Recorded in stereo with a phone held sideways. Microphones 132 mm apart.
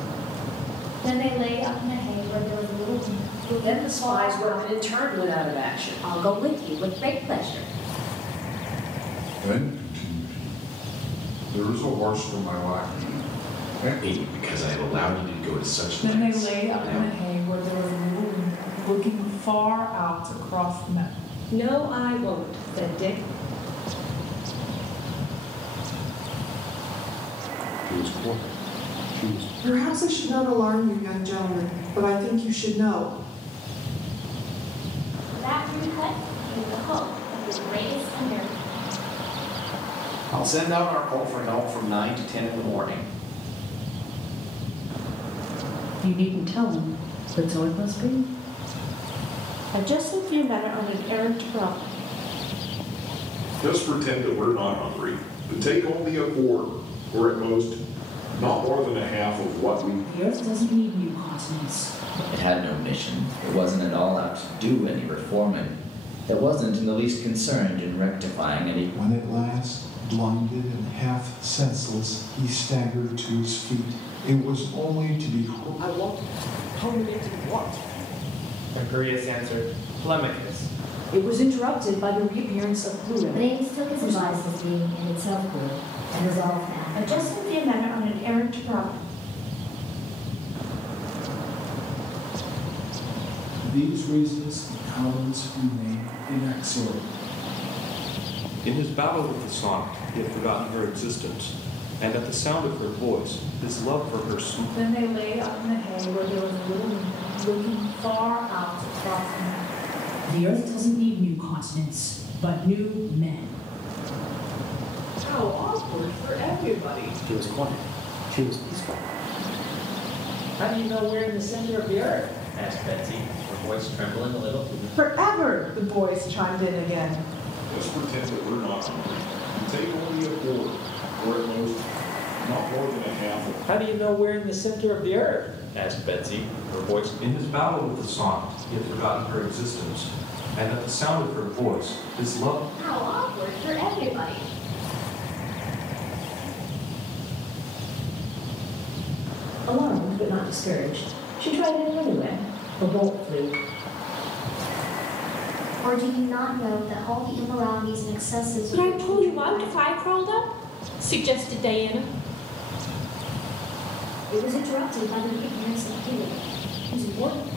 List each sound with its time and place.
1.0 s a woman speaking: 60° right (ahead or behind), 1.4 m
3.6 s a woman speaking: 40° right (ahead or behind), 0.8 m
6.0 s a woman speaking: 25° right (ahead or behind), 0.9 m
9.4 s a man speaking: 75° right (ahead or behind), 1.5 m
14.0 s a man speaking: 40° right (ahead or behind), 1.4 m
16.0 s a woman speaking: 60° left (ahead or behind), 0.7 m
21.5 s a woman speaking: 45° left (ahead or behind), 0.5 m
27.9 s a man speaking: 40° left (ahead or behind), 0.6 m
29.6 s a woman speaking: 30° right (ahead or behind), 1.3 m
35.3 s a woman speaking: 80° right, 1.8 m
40.3 s a man speaking: 35° right (ahead or behind), 1.0 m
46.0 s a woman speaking: 10° right (ahead or behind), 0.8 m
49.7 s a woman speaking: 40° right (ahead or behind), 0.5 m
53.6 s a man speaking: 35° right (ahead or behind), 1.0 m
60.0 s a woman speaking: 85° right, 0.9 m
62.3 s a man speaking: 55° right (ahead or behind), 0.7 m
68.9 s a man speaking: 60° right (ahead or behind), 1.2 m
75.8 s a man speaking: 40° left (ahead or behind), 0.5 m
78.8 s a man speaking: 55° right (ahead or behind), 0.7 m
81.1 s a woman speaking: 10° right (ahead or behind), 0.5 m
83.3 s a woman speaking: 85° right, 1.9 m
87.0 s a woman speaking: 50° right (ahead or behind), 1.5 m
93.6 s a man speaking: 85° right, 2.0 m
98.7 s a man speaking: 75° left (ahead or behind), 0.6 m
104.8 s a woman speaking: 10° left (ahead or behind), 0.9 m
110.3 s a woman speaking: 85° right, 1.4 m
115.2 s a woman speaking: 75° left (ahead or behind), 0.7 m
117.3 s a man speaking: 30° right (ahead or behind), 0.6 m
120.6 s a man speaking: 20° right (ahead or behind), 1.0 m
125.0 s a woman speaking: 40° right (ahead or behind), 0.6 m
127.7 s a man speaking: 80° right, 1.3 m
133.7 s a man speaking: 55° left (ahead or behind), 0.6 m
137.2 s a man speaking: 85° right, 1.8 m
142.8 s a woman speaking: 85° right, 1.6 m
149.7 s a woman speaking: 85° right, 1.8 m
153.5 s a piano: 15° right (ahead or behind), 0.5 m
155.8 s a woman speaking: 15° right (ahead or behind), 1.5 m
158.7 s a woman speaking: 50° left (ahead or behind), 0.6 m
164.3 s a woman speaking: 70° left (ahead or behind), 0.8 m